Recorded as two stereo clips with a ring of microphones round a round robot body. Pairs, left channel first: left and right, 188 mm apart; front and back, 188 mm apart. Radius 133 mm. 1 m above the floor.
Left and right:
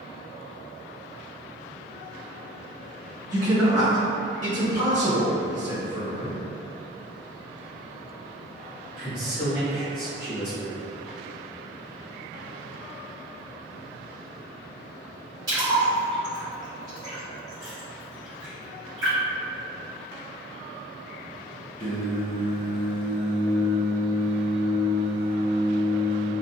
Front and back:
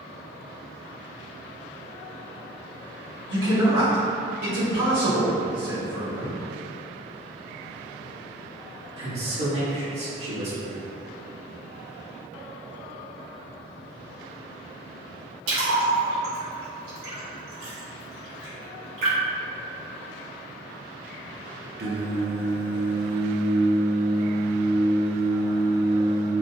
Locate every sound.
3.3 s a man speaking: 150° right, 1.6 m
9.0 s a man speaking: 170° right, 1.7 m
15.5 s a splash: 165° right, 1.4 m
21.8 s singing: 155° left, 0.7 m